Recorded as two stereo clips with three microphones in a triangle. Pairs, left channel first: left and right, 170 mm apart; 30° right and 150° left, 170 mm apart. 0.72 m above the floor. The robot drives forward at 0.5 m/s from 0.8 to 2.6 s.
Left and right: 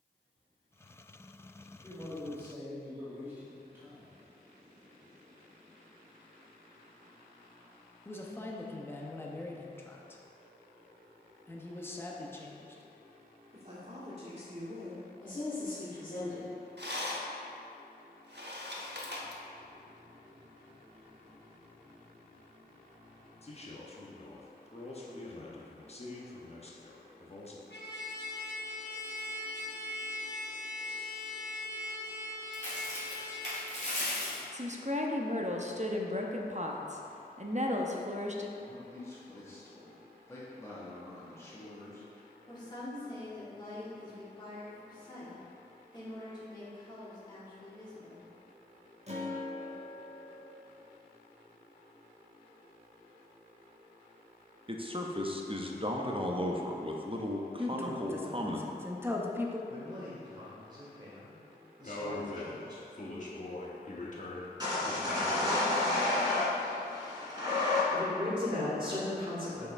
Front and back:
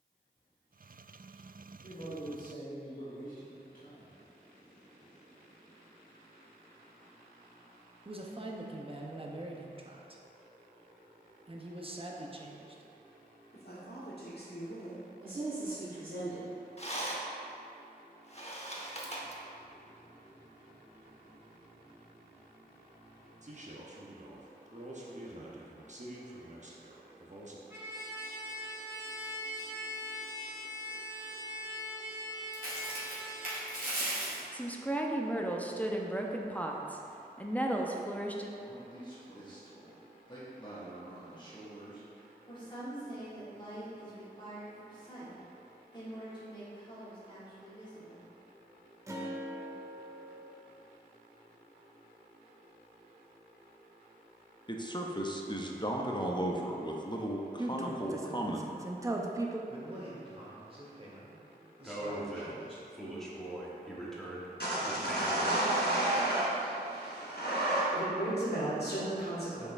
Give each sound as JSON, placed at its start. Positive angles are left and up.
{"t": 1.8, "sound": "a man speaking", "azimuth_deg": -10, "distance_m": 2.0}
{"t": 8.1, "sound": "a man speaking", "azimuth_deg": 155, "distance_m": 0.7}
{"t": 13.5, "sound": "a man speaking", "azimuth_deg": -40, "distance_m": 1.8}
{"t": 15.2, "sound": "a woman speaking", "azimuth_deg": 125, "distance_m": 2.0}
{"t": 16.8, "sound": "a rattle", "azimuth_deg": -85, "distance_m": 0.9}
{"t": 23.4, "sound": "a man speaking", "azimuth_deg": 125, "distance_m": 0.8}
{"t": 27.7, "sound": "a trumpet", "azimuth_deg": 75, "distance_m": 1.0}
{"t": 32.5, "sound": "a crack", "azimuth_deg": 130, "distance_m": 2.5}
{"t": 34.5, "sound": "a woman speaking", "azimuth_deg": -110, "distance_m": 0.6}
{"t": 38.6, "sound": "a man speaking", "azimuth_deg": 20, "distance_m": 1.4}
{"t": 42.5, "sound": "a woman speaking", "azimuth_deg": 30, "distance_m": 2.0}
{"t": 49.1, "sound": "a guitar", "azimuth_deg": -135, "distance_m": 0.9}
{"t": 54.7, "sound": "a man speaking", "azimuth_deg": -70, "distance_m": 0.6}
{"t": 57.6, "sound": "a woman speaking", "azimuth_deg": -155, "distance_m": 0.6}
{"t": 59.7, "sound": "a man speaking", "azimuth_deg": -155, "distance_m": 2.0}
{"t": 61.8, "sound": "a man speaking", "azimuth_deg": 55, "distance_m": 1.3}
{"t": 64.6, "sound": "sawing", "azimuth_deg": -25, "distance_m": 1.8}
{"t": 67.9, "sound": "a man speaking", "azimuth_deg": -30, "distance_m": 2.0}